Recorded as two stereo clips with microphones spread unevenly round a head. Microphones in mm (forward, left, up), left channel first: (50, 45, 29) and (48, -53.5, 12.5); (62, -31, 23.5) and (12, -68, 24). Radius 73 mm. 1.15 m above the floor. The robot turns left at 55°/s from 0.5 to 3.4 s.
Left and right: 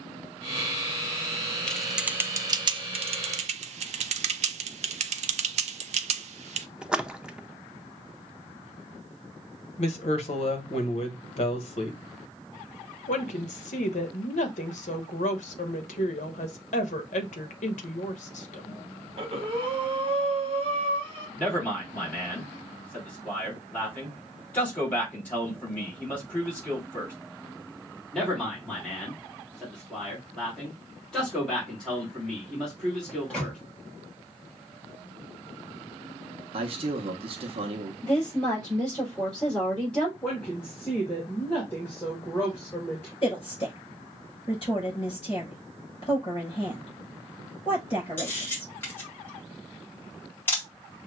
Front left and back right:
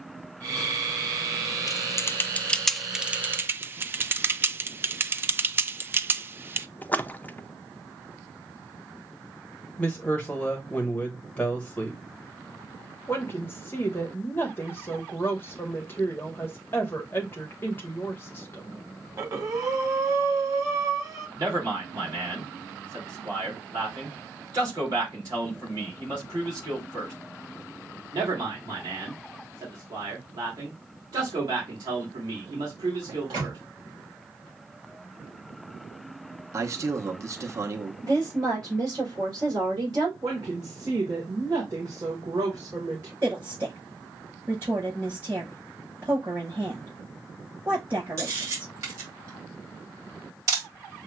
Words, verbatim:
Miss Ursula Winwood fell asleep. One can see that nothing so gross or material has ever entered into your system. Never mind, my man, said the squire, laughing. Just go back and tell him from me he must prove his skill first. Never mind, my man, said the squire, laughing. Just go back and tell him from me he must prove his skill first. I still hope that Stefani will... This much Mister Forbes has already done. One can see that nothing so gross or material... It'll stay, retorted Miss Terry, poker in hand. What decorations?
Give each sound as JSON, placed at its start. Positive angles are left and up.
{"t": 1.7, "sound": "typing on a keyboard", "azimuth_deg": 10, "distance_m": 0.6}
{"t": 6.8, "sound": "a splash", "azimuth_deg": -20, "distance_m": 0.7}
{"t": 9.8, "sound": "a man speaking", "azimuth_deg": 110, "distance_m": 1.3}
{"t": 13.1, "sound": "a woman speaking", "azimuth_deg": 105, "distance_m": 1.0}
{"t": 19.2, "sound": "breathing", "azimuth_deg": -125, "distance_m": 1.5}
{"t": 21.4, "sound": "a man speaking", "azimuth_deg": 170, "distance_m": 3.0}
{"t": 28.1, "sound": "a man speaking", "azimuth_deg": 175, "distance_m": 2.0}
{"t": 33.1, "sound": "a microwave", "azimuth_deg": 170, "distance_m": 1.3}
{"t": 36.5, "sound": "a man speaking", "azimuth_deg": -110, "distance_m": 1.0}
{"t": 38.0, "sound": "a woman speaking", "azimuth_deg": 175, "distance_m": 3.0}
{"t": 40.2, "sound": "a woman speaking", "azimuth_deg": 165, "distance_m": 1.5}
{"t": 43.2, "sound": "a woman speaking", "azimuth_deg": 145, "distance_m": 4.5}
{"t": 48.2, "sound": "a camera shutter", "azimuth_deg": 165, "distance_m": 1.8}